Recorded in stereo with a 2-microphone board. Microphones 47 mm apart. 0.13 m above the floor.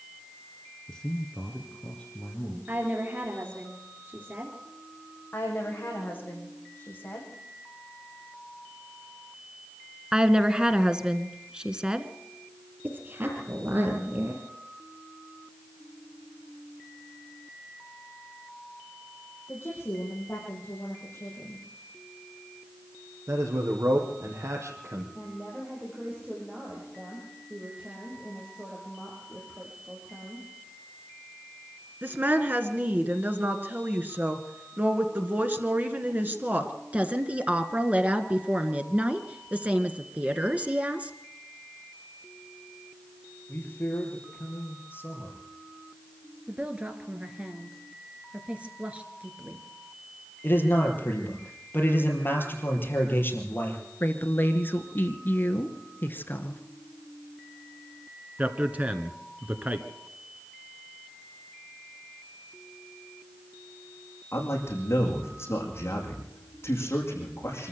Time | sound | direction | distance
0.9 | a man speaking | 10° left (ahead or behind) | 1.7 m
2.7 | a woman speaking | 40° right (ahead or behind) | 3 m
5.3 | a woman speaking | 35° left (ahead or behind) | 7.5 m
10.1 | a woman speaking | 15° right (ahead or behind) | 1.2 m
12.8 | a woman speaking | 40° right (ahead or behind) | 4 m
19.5 | a woman speaking | 45° left (ahead or behind) | 5.5 m
23.3 | a man speaking | 75° right (ahead or behind) | 3.5 m
25.1 | a woman speaking | 15° right (ahead or behind) | 5 m
32.0 | a woman speaking | 40° right (ahead or behind) | 1.9 m
36.9 | a woman speaking | 30° right (ahead or behind) | 1.4 m
43.5 | a man speaking | 40° left (ahead or behind) | 3.5 m
46.5 | a woman speaking | 25° right (ahead or behind) | 2 m
50.4 | a man speaking | 45° left (ahead or behind) | 3.5 m
54.0 | a woman speaking | 40° left (ahead or behind) | 1.7 m
58.4 | a man speaking | 30° right (ahead or behind) | 1.4 m
64.3 | a man speaking | 55° left (ahead or behind) | 6 m